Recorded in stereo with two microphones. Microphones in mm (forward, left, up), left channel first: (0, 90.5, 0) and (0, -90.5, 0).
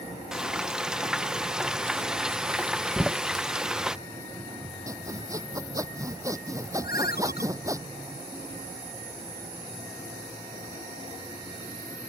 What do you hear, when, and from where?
0.3 s frying: 5° right (ahead or behind)
3.0 s a door slam: 5° right (ahead or behind)
4.9 s sawing: 20° right (ahead or behind)
6.8 s a ringtone: 60° left (ahead or behind)